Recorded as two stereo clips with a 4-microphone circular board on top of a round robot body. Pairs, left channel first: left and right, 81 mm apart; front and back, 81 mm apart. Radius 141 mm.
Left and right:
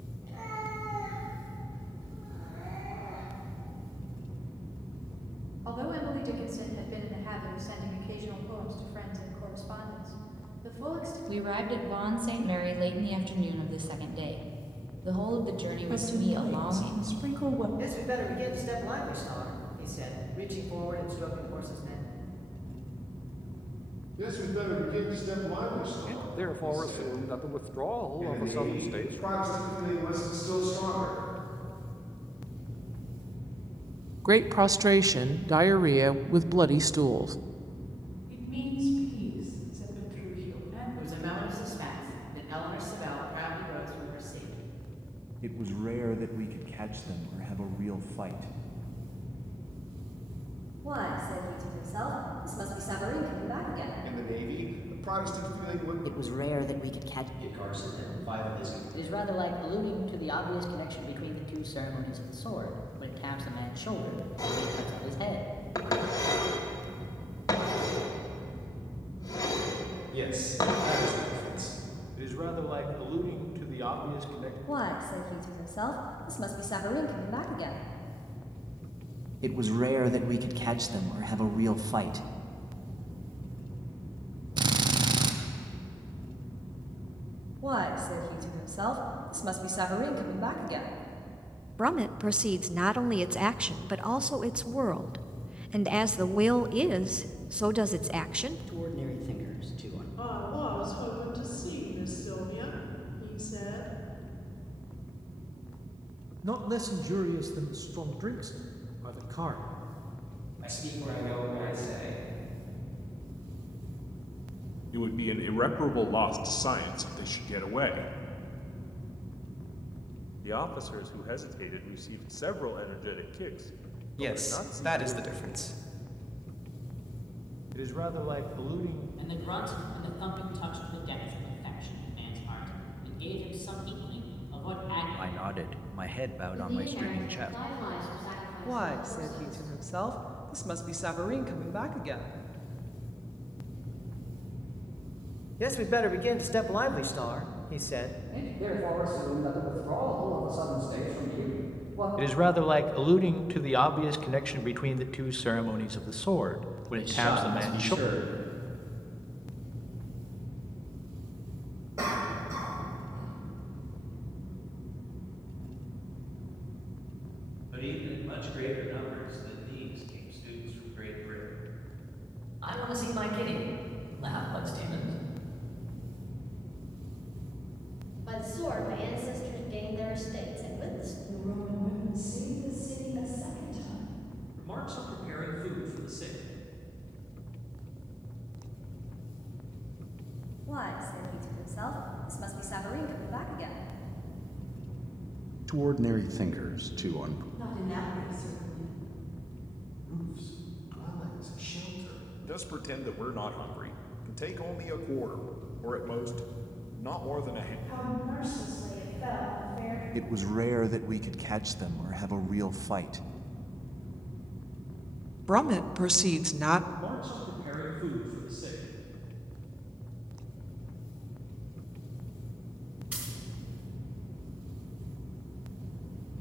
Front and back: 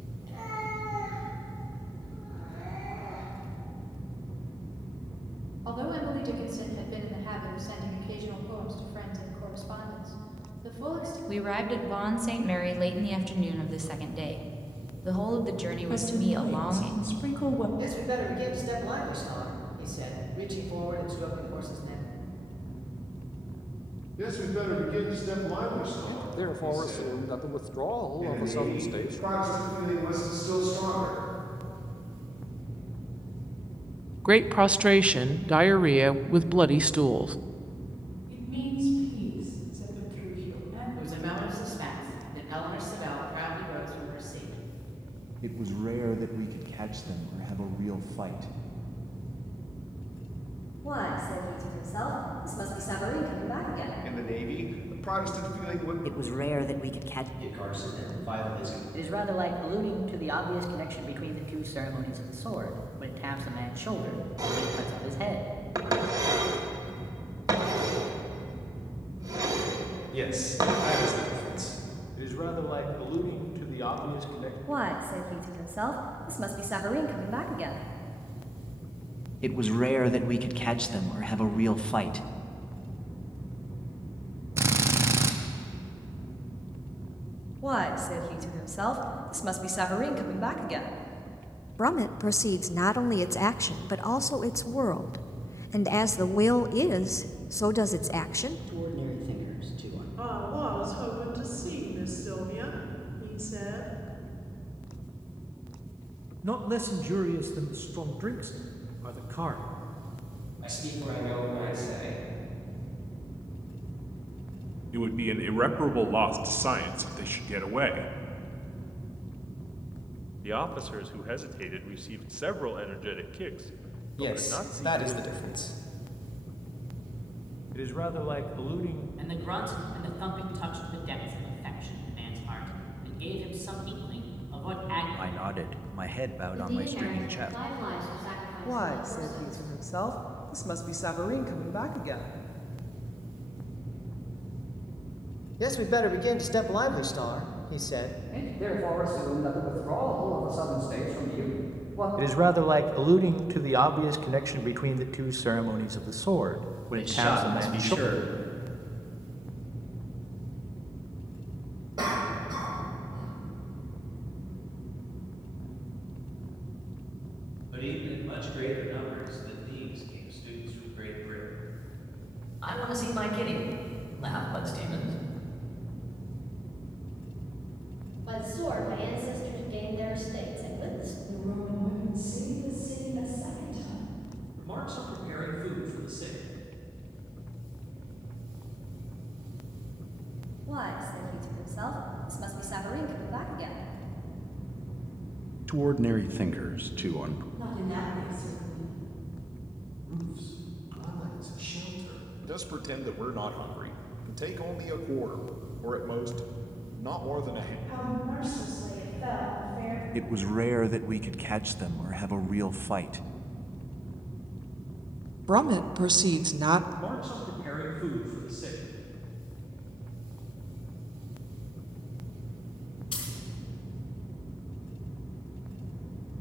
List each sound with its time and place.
0.2 s a cat meowing: 135° right, 7 m
5.7 s a woman speaking: 145° right, 3 m
11.3 s a woman speaking: 90° right, 1.5 m
15.9 s a woman speaking: 55° right, 1.7 m
17.8 s a man speaking: 155° right, 3 m
24.2 s a man speaking: 100° right, 2.5 m
26.1 s a man speaking: 20° left, 0.8 m
28.2 s a man speaking: 160° left, 3 m
34.2 s a woman speaking: 110° right, 0.5 m
38.3 s a woman speaking: 170° right, 6.5 m
41.0 s a woman speaking: 135° right, 4 m
45.4 s a man speaking: 145° right, 0.7 m
50.8 s a woman speaking: 50° right, 2.5 m
54.0 s a man speaking: 75° right, 2 m
56.0 s a man speaking: 55° left, 0.8 m
57.4 s a man speaking: 110° right, 6.5 m
58.9 s a man speaking: 120° left, 1.7 m
64.4 s dishes clattering: 135° left, 1.3 m
70.1 s a man speaking: 95° right, 3 m
72.2 s a man speaking: 45° right, 1.9 m
74.7 s a woman speaking: 115° left, 1.1 m
79.4 s a man speaking: 75° right, 1.0 m
84.6 s a drill: 120° right, 0.6 m
87.6 s a woman speaking: 95° right, 1.7 m
91.8 s a woman speaking: 20° right, 0.5 m
98.7 s a man speaking: straight behind, 2.5 m
100.2 s a woman speaking: 120° left, 2.5 m
106.4 s a man speaking: 125° right, 1.0 m
110.6 s a man speaking: 155° right, 6.5 m
114.9 s a man speaking: 120° left, 0.9 m
120.4 s a man speaking: 110° left, 0.9 m
124.2 s a man speaking: 5° left, 1.2 m
127.7 s a man speaking: 60° right, 1.1 m
129.2 s a man speaking: 115° left, 2.5 m
135.2 s a man speaking: 140° right, 0.8 m
136.6 s a woman speaking: 135° left, 2.5 m
138.7 s a woman speaking: 10° right, 1.0 m
145.6 s a man speaking: 30° left, 0.9 m
148.3 s a man speaking: 100° right, 2 m
152.2 s a man speaking: 165° left, 0.9 m
157.0 s a man speaking: 100° right, 2.5 m
162.0 s a cough: 145° right, 5.5 m
167.7 s a man speaking: 155° right, 6.5 m
172.6 s a man speaking: 85° right, 4 m
178.3 s a woman speaking: straight behind, 5 m
181.2 s a woman speaking: 170° right, 4 m
184.6 s a man speaking: 175° right, 3 m
190.7 s a woman speaking: 150° left, 2.5 m
195.7 s a man speaking: 120° right, 1.0 m
197.6 s a woman speaking: 165° left, 4.5 m
200.1 s a man speaking: 165° left, 5 m
202.5 s a man speaking: 145° left, 1.3 m
207.9 s a woman speaking: 160° left, 4.5 m
210.1 s a man speaking: 125° right, 0.6 m
215.5 s a woman speaking: 170° right, 0.6 m
216.9 s a man speaking: 95° right, 1.6 m
223.1 s a dropped coin: 15° right, 1.4 m